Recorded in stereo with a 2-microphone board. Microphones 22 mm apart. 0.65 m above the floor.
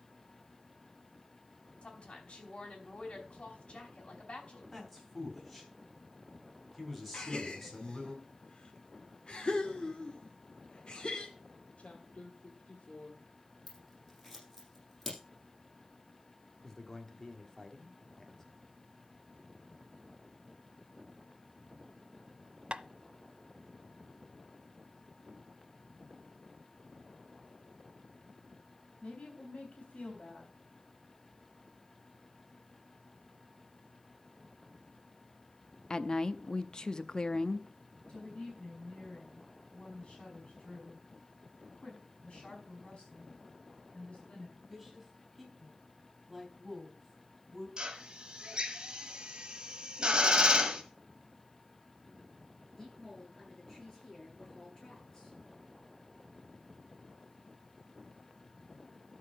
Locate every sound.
1.8 s a woman speaking: 55° left (ahead or behind), 4 m
4.7 s a man speaking: 10° left (ahead or behind), 5 m
7.1 s a gasp: 45° left (ahead or behind), 2.0 m
11.8 s a woman speaking: 60° left (ahead or behind), 2.5 m
13.7 s scissors: 15° left (ahead or behind), 5 m
16.6 s a man speaking: 20° left (ahead or behind), 2.0 m
22.7 s tapping: 50° right (ahead or behind), 0.5 m
29.0 s a woman speaking: 65° left (ahead or behind), 3 m
35.9 s a woman speaking: 30° left (ahead or behind), 0.6 m
38.1 s a woman speaking: 50° left (ahead or behind), 5 m
44.7 s a woman speaking: centre (ahead or behind), 4.5 m
47.8 s a drill: 40° right (ahead or behind), 1.6 m
52.8 s a woman speaking: 35° left (ahead or behind), 8.5 m